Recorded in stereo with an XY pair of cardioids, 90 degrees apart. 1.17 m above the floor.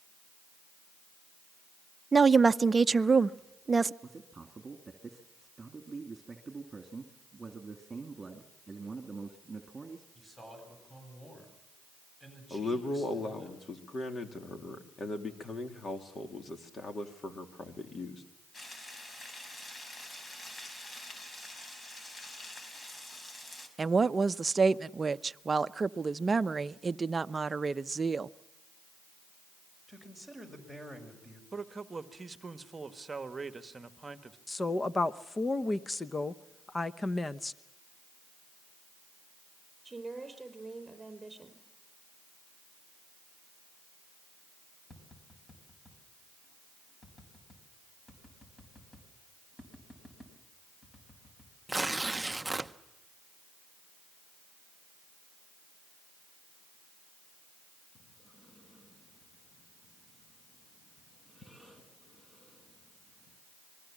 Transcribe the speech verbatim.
Now you must engage her room. Nels- Was it possible that this stolidly respectable person was of the same blood as one of the most notorious? You saw it become warm. And the a liberal allowance was granted to her, and the becoming household was established for her private use. And what was the statement which, while it crippled his memory, it did not moderate his zeal? To consider the bearing of the... Put a couple of teaspoons full of saleratus in a pint of... So about four weeks ago, I commenced. She nourished a dream of ambition.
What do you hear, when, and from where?
2.1 s a woman speaking: 30° right, 0.7 m
4.0 s a man speaking: 30° right, 2.5 m
10.2 s a man speaking: 5° left, 9 m
12.5 s a man speaking: 45° left, 3 m
18.5 s frying: 35° left, 4.5 m
23.8 s a woman speaking: 30° right, 0.6 m
29.9 s a man speaking: 15° left, 6 m
31.5 s a man speaking: 25° right, 1.6 m
34.5 s a woman speaking: 25° left, 1.0 m
39.9 s a woman speaking: 20° right, 5 m
44.9 s tapping: 25° left, 5.5 m
51.7 s tearing paper: 15° right, 0.9 m
58.0 s breathing: 25° left, 6 m